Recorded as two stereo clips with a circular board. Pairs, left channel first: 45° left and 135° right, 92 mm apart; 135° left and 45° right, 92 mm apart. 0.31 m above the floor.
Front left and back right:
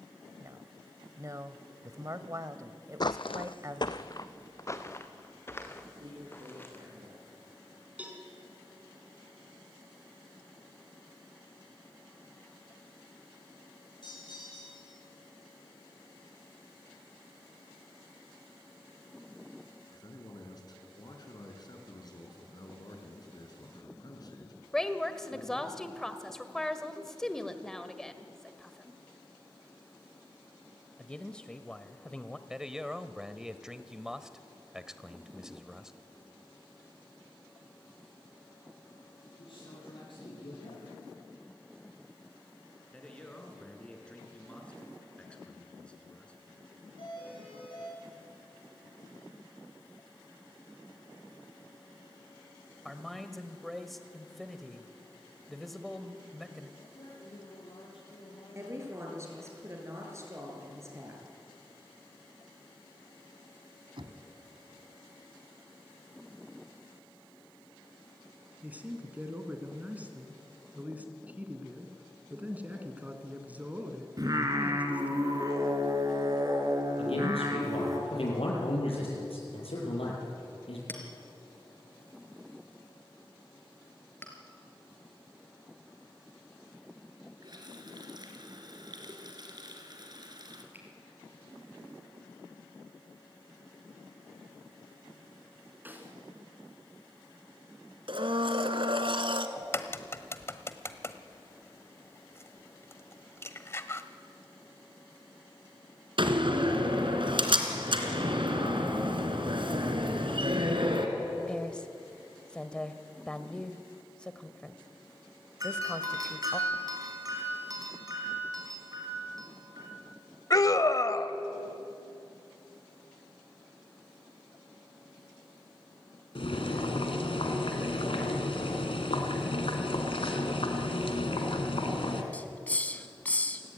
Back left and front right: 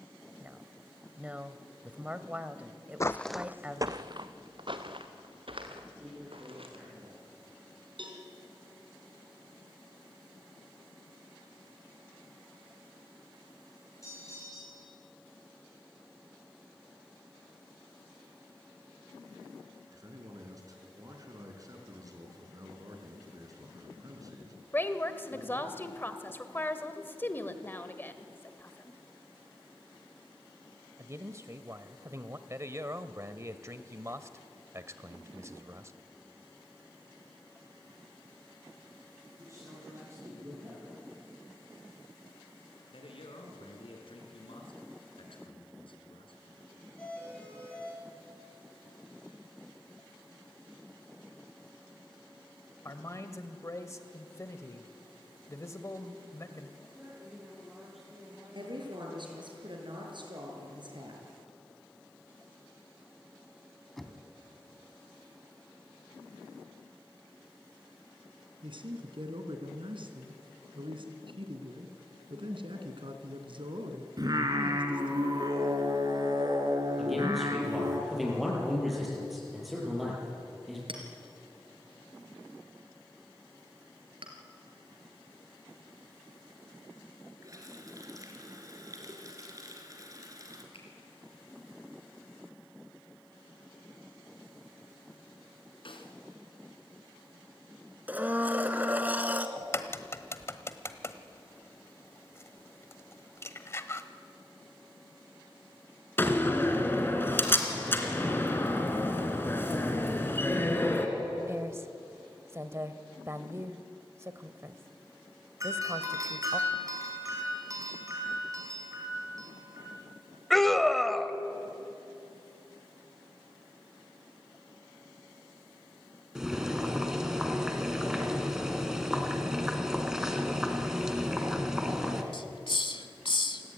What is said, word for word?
No, no, with Mark Wilder, it was quite evident. Brain work's an exhausting process, requires a little stimulant now and again, said Puffin. A given straight wire, having what? Better your own brandy, if drink you must, exclaimed Missus Rust. Better your own brandy, if drink you must, exclaimed Missus Rust. Our minds embrace infinity, divisible mechanism. Every Flanders must put a knot of straw in his path. They seemed to get over them nicely, at least Kitty did, but then Jackie caught the episode. Again, streetcar, having one own resistance and certain light. Center, Banlieue, circumference. This constitutes all.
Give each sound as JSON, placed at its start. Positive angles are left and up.
{"t": 0.4, "sound": "a woman speaking", "azimuth_deg": -110, "distance_m": 1.3}
{"t": 3.0, "sound": "footsteps", "azimuth_deg": 80, "distance_m": 0.8}
{"t": 5.8, "sound": "a man speaking", "azimuth_deg": -110, "distance_m": 9.5}
{"t": 8.0, "sound": "a cowbell", "azimuth_deg": -65, "distance_m": 4.0}
{"t": 14.0, "sound": "a bell", "azimuth_deg": 80, "distance_m": 10.0}
{"t": 19.9, "sound": "a man speaking", "azimuth_deg": 5, "distance_m": 4.5}
{"t": 24.7, "sound": "a woman speaking", "azimuth_deg": 120, "distance_m": 1.4}
{"t": 31.0, "sound": "a man speaking", "azimuth_deg": -25, "distance_m": 1.1}
{"t": 32.5, "sound": "a man speaking", "azimuth_deg": -55, "distance_m": 1.2}
{"t": 39.4, "sound": "a man speaking", "azimuth_deg": 15, "distance_m": 9.5}
{"t": 42.9, "sound": "a man speaking", "azimuth_deg": 120, "distance_m": 4.0}
{"t": 47.0, "sound": "a doorbell", "azimuth_deg": 60, "distance_m": 8.0}
{"t": 52.9, "sound": "a man speaking", "azimuth_deg": 130, "distance_m": 1.5}
{"t": 56.8, "sound": "a woman speaking", "azimuth_deg": 45, "distance_m": 7.0}
{"t": 58.5, "sound": "a woman speaking", "azimuth_deg": -75, "distance_m": 6.0}
{"t": 64.0, "sound": "knocking", "azimuth_deg": -135, "distance_m": 1.9}
{"t": 68.6, "sound": "a man speaking", "azimuth_deg": -65, "distance_m": 3.0}
{"t": 74.2, "sound": "singing", "azimuth_deg": -90, "distance_m": 3.0}
{"t": 77.0, "sound": "a man speaking", "azimuth_deg": 45, "distance_m": 9.5}
{"t": 80.9, "sound": "a clink", "azimuth_deg": -25, "distance_m": 3.0}
{"t": 87.4, "sound": "a running tap", "azimuth_deg": -95, "distance_m": 3.0}
{"t": 90.7, "sound": "a finger snap", "azimuth_deg": 155, "distance_m": 7.0}
{"t": 95.8, "sound": "a snare drum", "azimuth_deg": 155, "distance_m": 3.0}
{"t": 98.1, "sound": "a blender", "azimuth_deg": -115, "distance_m": 1.4}
{"t": 99.6, "sound": "a crack", "azimuth_deg": 90, "distance_m": 1.3}
{"t": 106.2, "sound": "a door slam", "azimuth_deg": -160, "distance_m": 2.5}
{"t": 111.5, "sound": "a woman speaking", "azimuth_deg": -25, "distance_m": 1.3}
{"t": 115.6, "sound": "a doorbell", "azimuth_deg": -95, "distance_m": 4.0}
{"t": 120.5, "sound": "a scream", "azimuth_deg": 50, "distance_m": 1.1}
{"t": 126.3, "sound": "boiling", "azimuth_deg": 40, "distance_m": 2.5}
{"t": 132.3, "sound": "a hiss", "azimuth_deg": 115, "distance_m": 1.3}